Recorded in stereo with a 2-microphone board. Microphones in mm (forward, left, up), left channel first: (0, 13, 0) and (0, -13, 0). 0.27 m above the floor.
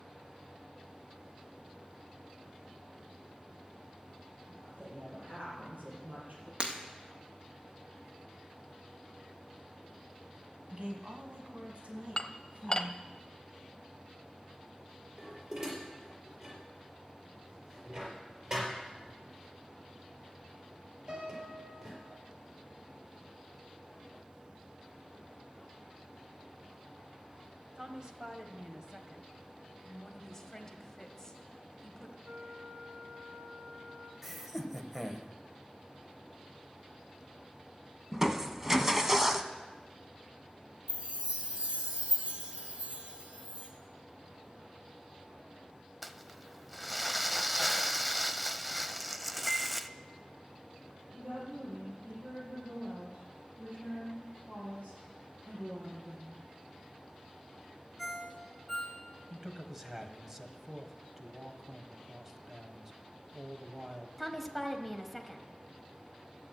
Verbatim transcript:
It never happens as much. I gave all the chords tonight. Mm-hmm. Tommy spotted me in a second. In one of his frantic fits, he put... He got moving, he heard her go out, return, pause, and go on again. He took up his hat and set forth to walk home across the downs, all the while. Tommy spotted me in a second.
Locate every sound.
4.5 s a woman speaking: 65° right (ahead or behind), 7 m; by 6.5 s 80° right, 7 m
6.6 s breaking glass: 40° right (ahead or behind), 1.9 m
10.7 s a woman speaking: 50° right (ahead or behind), 1.8 m
12.2 s dishes clattering: 35° left (ahead or behind), 0.7 m
15.2 s dishes clattering: 35° right (ahead or behind), 4.5 m
21.1 s a piano: 40° right (ahead or behind), 3 m
27.8 s a woman speaking: 30° right (ahead or behind), 1.3 m
29.9 s a woman speaking: 20° left (ahead or behind), 1.3 m
32.2 s a flute: 75° right (ahead or behind), 0.6 m
34.2 s laughter: 15° right (ahead or behind), 1.1 m
38.1 s crushing: 15° right (ahead or behind), 0.8 m
40.9 s a chime: 50° right (ahead or behind), 1.5 m
46.0 s crumpling: 5° right (ahead or behind), 0.5 m
49.4 s a microwave: 35° right (ahead or behind), 3 m
51.1 s a woman speaking: 75° right (ahead or behind), 6 m
58.0 s a ringtone: centre (ahead or behind), 1.6 m
59.3 s a man speaking: 20° right (ahead or behind), 1.3 m
64.2 s a woman speaking: centre (ahead or behind), 1.2 m